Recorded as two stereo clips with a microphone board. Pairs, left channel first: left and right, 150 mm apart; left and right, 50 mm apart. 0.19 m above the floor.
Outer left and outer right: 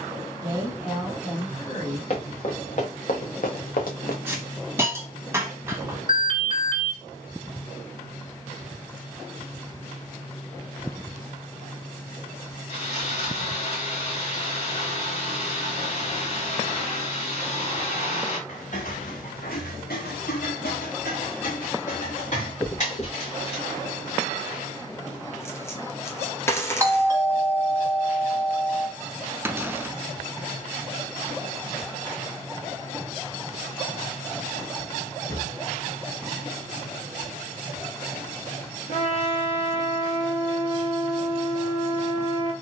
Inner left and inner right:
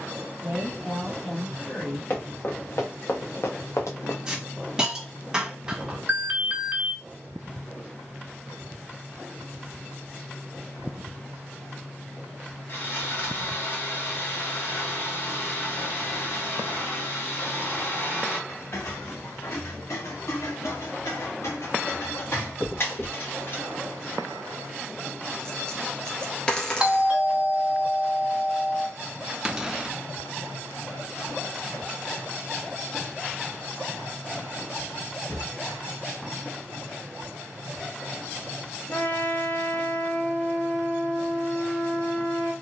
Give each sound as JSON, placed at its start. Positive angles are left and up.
{"t": 0.4, "sound": "a woman speaking", "side_deg": -25, "distance_m": 1.1}
{"t": 2.1, "sound": "running footsteps", "side_deg": 45, "distance_m": 2.0}
{"t": 4.3, "sound": "a hiss", "side_deg": -15, "distance_m": 1.3}
{"t": 6.1, "sound": "an alarm", "side_deg": -35, "distance_m": 1.4}
{"t": 12.7, "sound": "sawing", "side_deg": 45, "distance_m": 2.5}
{"t": 18.5, "sound": "footsteps", "side_deg": 55, "distance_m": 1.4}
{"t": 22.6, "sound": "a dropped coin", "side_deg": 15, "distance_m": 1.3}
{"t": 26.8, "sound": "a doorbell", "side_deg": -20, "distance_m": 1.5}
{"t": 29.4, "sound": "a cupboard door", "side_deg": -15, "distance_m": 0.5}
{"t": 35.3, "sound": "a drawer", "side_deg": 75, "distance_m": 1.6}
{"t": 38.9, "sound": "a trumpet", "side_deg": 50, "distance_m": 1.1}